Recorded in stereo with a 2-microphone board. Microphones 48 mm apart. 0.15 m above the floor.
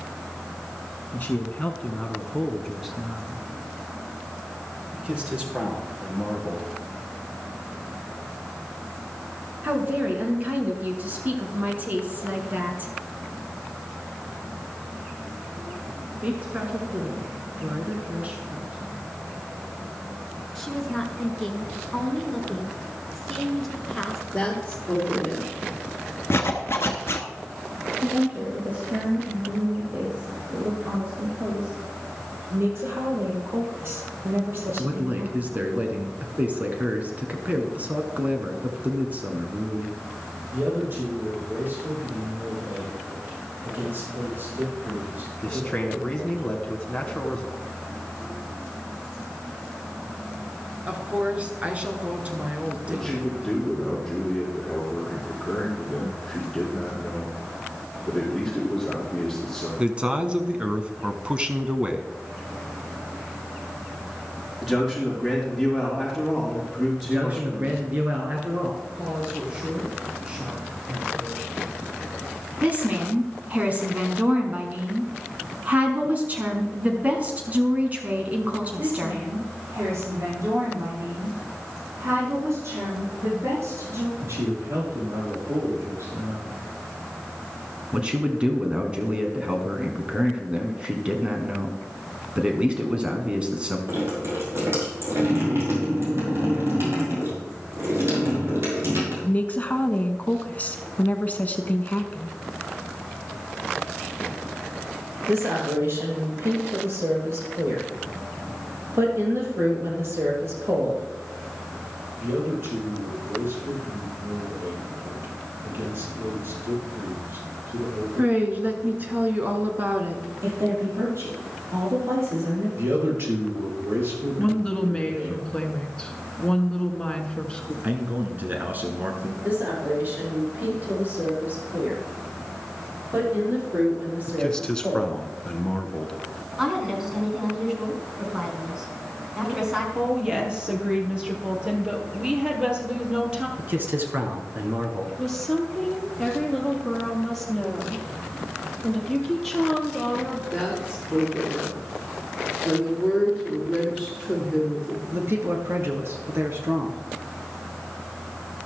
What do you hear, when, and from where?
1.1 s a man speaking: 35° left (ahead or behind), 1.3 m; by 3.5 s 15° right (ahead or behind), 1.3 m
4.9 s a man speaking: 20° right (ahead or behind), 3.5 m
9.6 s a woman speaking: 40° right (ahead or behind), 2 m
16.2 s a woman speaking: 35° right (ahead or behind), 1.7 m
20.6 s a woman speaking: 5° left (ahead or behind), 2 m
24.3 s a woman speaking: 10° left (ahead or behind), 3 m
26.3 s a zipper: 55° left (ahead or behind), 1.3 m
28.0 s a woman speaking: 40° right (ahead or behind), 4 m
32.5 s a woman speaking: 60° right (ahead or behind), 3.5 m
34.7 s a man speaking: 35° right (ahead or behind), 1.7 m
40.5 s a man speaking: 50° right (ahead or behind), 5 m
45.4 s a man speaking: 20° left (ahead or behind), 1.2 m
50.9 s a woman speaking: 30° right (ahead or behind), 1.9 m
52.9 s a man speaking: 5° left (ahead or behind), 4.5 m
59.8 s a man speaking: 25° right (ahead or behind), 1.0 m
64.6 s a man speaking: 5° right (ahead or behind), 6 m
67.0 s a man speaking: 40° right (ahead or behind), 1.9 m
68.8 s a woman speaking: 25° right (ahead or behind), 3 m
72.6 s a woman speaking: 35° right (ahead or behind), 1.6 m
78.8 s a woman speaking: 75° right (ahead or behind), 7 m
84.2 s a man speaking: 75° right (ahead or behind), 5 m
87.9 s a man speaking: 25° right (ahead or behind), 1.6 m
93.9 s dripping: 65° right (ahead or behind), 5 m
99.2 s a woman speaking: 35° left (ahead or behind), 1.3 m
105.3 s a woman speaking: 65° right (ahead or behind), 4 m
112.2 s a man speaking: 55° right (ahead or behind), 4 m
118.2 s a woman speaking: 40° right (ahead or behind), 1.7 m
120.4 s a woman speaking: 75° right (ahead or behind), 5 m
122.8 s a man speaking: 55° right (ahead or behind), 3.5 m
124.4 s a woman speaking: 20° left (ahead or behind), 1.9 m
127.8 s a man speaking: 40° right (ahead or behind), 1.6 m
129.4 s a woman speaking: 45° right (ahead or behind), 6 m
134.3 s a man speaking: 15° left (ahead or behind), 1.2 m
136.6 s a woman speaking: 15° right (ahead or behind), 1.8 m
139.9 s a woman speaking: 20° right (ahead or behind), 3 m
143.6 s a man speaking: 45° right (ahead or behind), 1.9 m
145.2 s a woman speaking: 5° left (ahead or behind), 3 m
150.5 s a woman speaking: 20° right (ahead or behind), 6 m
155.1 s a man speaking: 55° right (ahead or behind), 2.5 m